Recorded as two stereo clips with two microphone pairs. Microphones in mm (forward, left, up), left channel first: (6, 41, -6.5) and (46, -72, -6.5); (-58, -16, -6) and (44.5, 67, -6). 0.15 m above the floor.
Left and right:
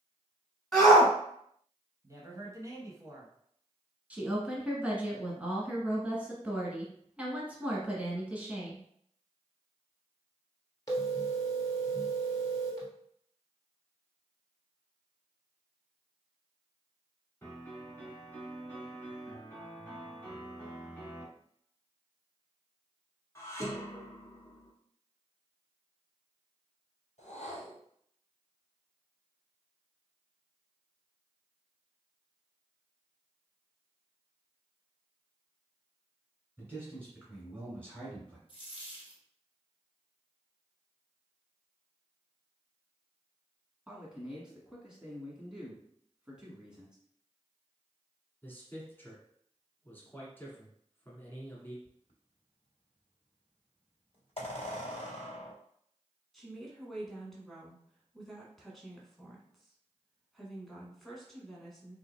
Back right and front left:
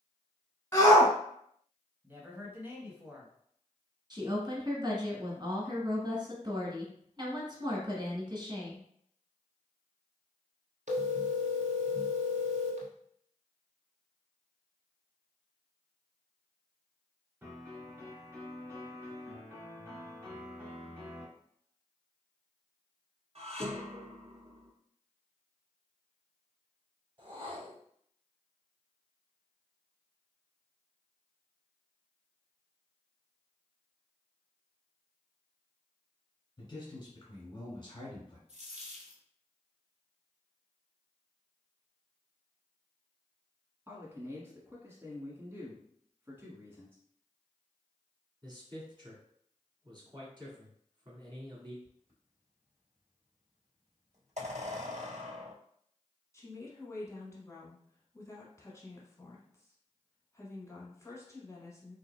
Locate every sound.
0.7 s a shout: 170° right, 1.1 m
2.0 s a man speaking: 25° right, 1.3 m
4.1 s a woman speaking: 5° left, 1.5 m
10.9 s a phone ringing: 45° left, 1.6 m
17.4 s a piano: 70° left, 1.6 m
23.4 s dishes clattering: 50° left, 1.3 m
27.2 s a whoosh: 90° left, 1.3 m
36.6 s a man speaking: 125° right, 1.9 m
38.5 s a dropped coin: 65° left, 1.5 m
43.9 s a man speaking: 5° right, 1.1 m
48.4 s a man speaking: 50° left, 1.4 m
51.9 s a squeak: 70° left, 2 m
56.3 s a woman speaking: 160° right, 1.1 m